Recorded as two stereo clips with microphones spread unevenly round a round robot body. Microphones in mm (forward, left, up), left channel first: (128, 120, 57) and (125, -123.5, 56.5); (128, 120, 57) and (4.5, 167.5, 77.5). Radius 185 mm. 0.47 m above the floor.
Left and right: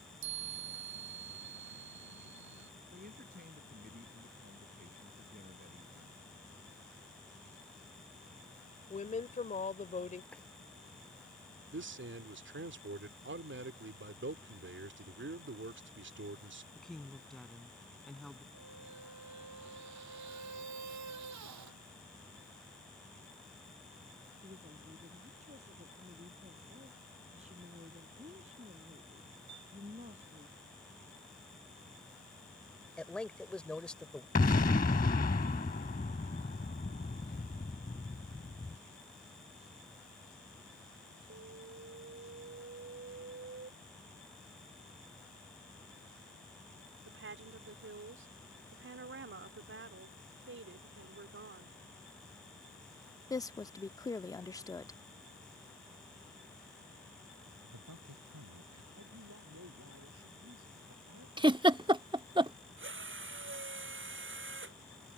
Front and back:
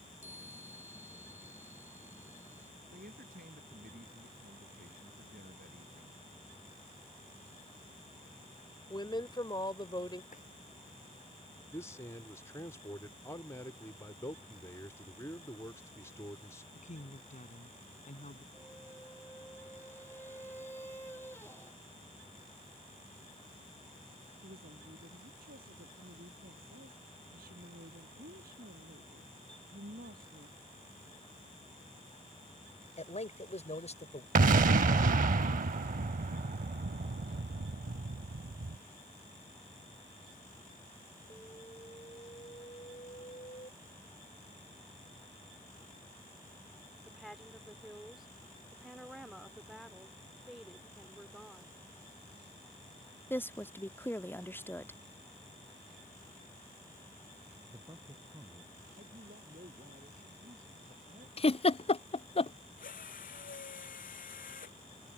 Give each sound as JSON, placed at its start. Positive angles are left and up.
{"t": 0.2, "sound": "a chime", "azimuth_deg": -100}
{"t": 2.9, "sound": "a man speaking", "azimuth_deg": -155}
{"t": 8.9, "sound": "a woman speaking", "azimuth_deg": 30}
{"t": 10.3, "sound": "a running tap", "azimuth_deg": 5}
{"t": 11.7, "sound": "a man speaking", "azimuth_deg": -80}
{"t": 16.8, "sound": "a woman speaking", "azimuth_deg": 0}
{"t": 18.5, "sound": "a squeak", "azimuth_deg": -105}
{"t": 24.4, "sound": "a woman speaking", "azimuth_deg": -165}
{"t": 29.5, "sound": "a piano", "azimuth_deg": -110}
{"t": 33.0, "sound": "a man speaking", "azimuth_deg": 5}
{"t": 34.4, "sound": "an explosion", "azimuth_deg": 160}
{"t": 41.3, "sound": "an alarm", "azimuth_deg": -50}
{"t": 47.0, "sound": "a woman speaking", "azimuth_deg": -105}
{"t": 53.3, "sound": "a woman speaking", "azimuth_deg": 25}
{"t": 57.6, "sound": "a man speaking", "azimuth_deg": -125}
{"t": 59.0, "sound": "a man speaking", "azimuth_deg": -145}
{"t": 61.4, "sound": "a giggle", "azimuth_deg": -20}
{"t": 62.8, "sound": "a drill", "azimuth_deg": -55}